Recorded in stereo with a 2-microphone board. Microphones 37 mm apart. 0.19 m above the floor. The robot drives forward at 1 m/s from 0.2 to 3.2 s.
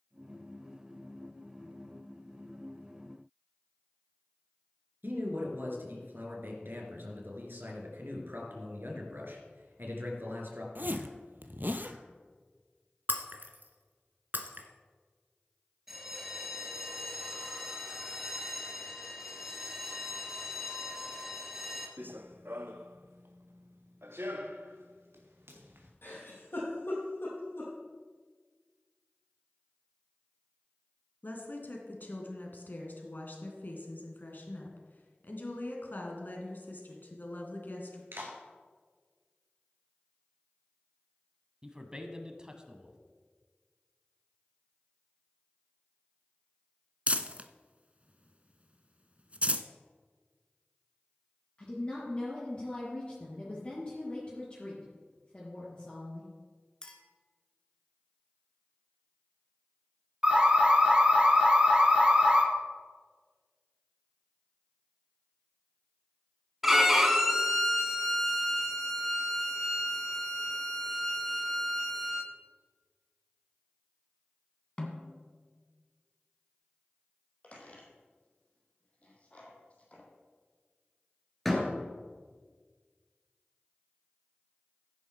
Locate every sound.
5.0 s a man speaking: 65° right (ahead or behind), 3 m
10.8 s a zipper: 55° right (ahead or behind), 0.9 m
13.1 s breaking glass: 55° right (ahead or behind), 1.2 m
15.9 s a bell: 5° right (ahead or behind), 2 m
22.0 s running footsteps: 55° right (ahead or behind), 0.6 m; by 25.9 s 75° right (ahead or behind), 3 m
26.0 s a giggle: 70° left (ahead or behind), 5.5 m
31.2 s a woman speaking: 50° left (ahead or behind), 2.5 m
38.1 s a clap: 65° right (ahead or behind), 3 m
41.6 s a man speaking: 20° right (ahead or behind), 1.3 m
47.1 s crumpling: 35° right (ahead or behind), 0.6 m
51.6 s a woman speaking: 20° left (ahead or behind), 3.5 m
56.8 s a clink: 20° left (ahead or behind), 1.6 m
60.2 s an alarm: 25° right (ahead or behind), 2.5 m
66.6 s a violin: 10° right (ahead or behind), 1.6 m
74.8 s a snare drum: 25° left (ahead or behind), 2 m
77.4 s a squeak: 35° left (ahead or behind), 3 m
81.5 s a door slam: centre (ahead or behind), 2.5 m